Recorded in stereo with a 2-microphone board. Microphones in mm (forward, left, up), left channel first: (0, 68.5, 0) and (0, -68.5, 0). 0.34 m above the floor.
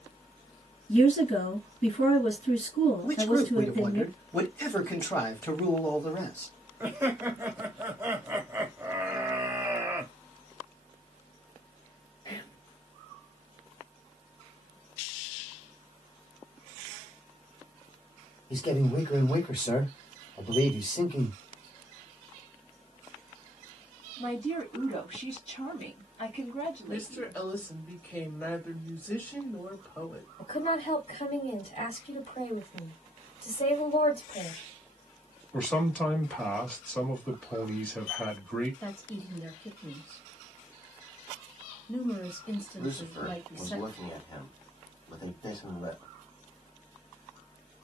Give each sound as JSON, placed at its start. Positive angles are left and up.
{"t": 0.9, "sound": "a woman speaking", "side_deg": 65, "distance_m": 2.0}
{"t": 3.0, "sound": "a man speaking", "side_deg": 15, "distance_m": 1.5}
{"t": 6.8, "sound": "laughter", "side_deg": -15, "distance_m": 1.0}
{"t": 12.2, "sound": "whispering", "side_deg": 30, "distance_m": 1.2}
{"t": 18.5, "sound": "a man speaking", "side_deg": 30, "distance_m": 1.6}
{"t": 24.2, "sound": "a woman speaking", "side_deg": 55, "distance_m": 2.5}
{"t": 26.9, "sound": "a woman speaking", "side_deg": 15, "distance_m": 1.4}
{"t": 30.4, "sound": "a woman speaking", "side_deg": 45, "distance_m": 2.5}
{"t": 35.5, "sound": "a man speaking", "side_deg": 10, "distance_m": 1.2}
{"t": 38.8, "sound": "a woman speaking", "side_deg": 15, "distance_m": 1.3}
{"t": 42.8, "sound": "a man speaking", "side_deg": 30, "distance_m": 1.7}